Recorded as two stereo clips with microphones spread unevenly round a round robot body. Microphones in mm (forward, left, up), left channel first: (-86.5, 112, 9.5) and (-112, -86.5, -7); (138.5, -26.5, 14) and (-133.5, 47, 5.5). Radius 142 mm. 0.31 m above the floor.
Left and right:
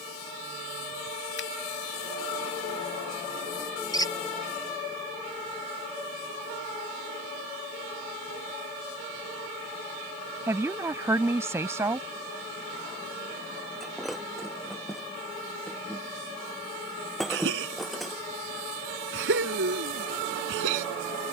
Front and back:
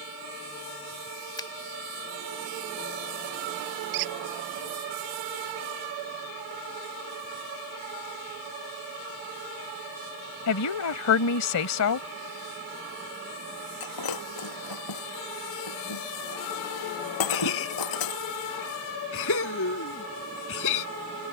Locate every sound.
1.4 s a finger snap: 60° left
3.9 s a squeak: 155° left
10.5 s a woman speaking: 20° right
13.8 s breaking glass: 5° right
17.3 s a gasp: 60° right